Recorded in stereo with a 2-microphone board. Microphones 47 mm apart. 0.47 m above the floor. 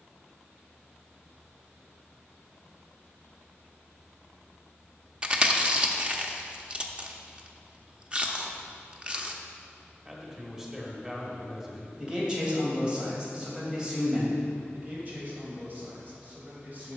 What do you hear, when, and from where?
5.2 s chewing: 20° right (ahead or behind), 0.7 m
10.1 s a man speaking: 10° right (ahead or behind), 1.4 m
12.0 s a man speaking: 15° right (ahead or behind), 2.5 m
14.7 s a man speaking: 40° right (ahead or behind), 3 m